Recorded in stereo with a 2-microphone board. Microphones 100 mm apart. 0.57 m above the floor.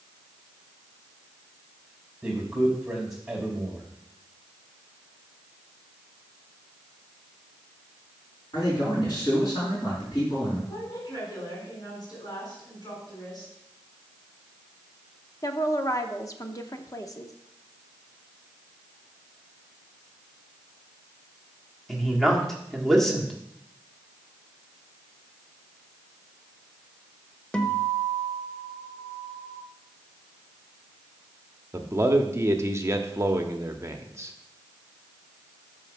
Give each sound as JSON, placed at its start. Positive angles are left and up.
{"t": 2.2, "sound": "a man speaking", "side_deg": -10, "distance_m": 3.0}
{"t": 8.5, "sound": "a man speaking", "side_deg": 30, "distance_m": 6.0}
{"t": 10.7, "sound": "a woman speaking", "side_deg": 40, "distance_m": 5.5}
{"t": 15.4, "sound": "a woman speaking", "side_deg": 35, "distance_m": 0.8}
{"t": 21.9, "sound": "a man speaking", "side_deg": 5, "distance_m": 1.6}
{"t": 27.5, "sound": "a guitar", "side_deg": 10, "distance_m": 0.9}
{"t": 31.7, "sound": "a man speaking", "side_deg": -30, "distance_m": 0.9}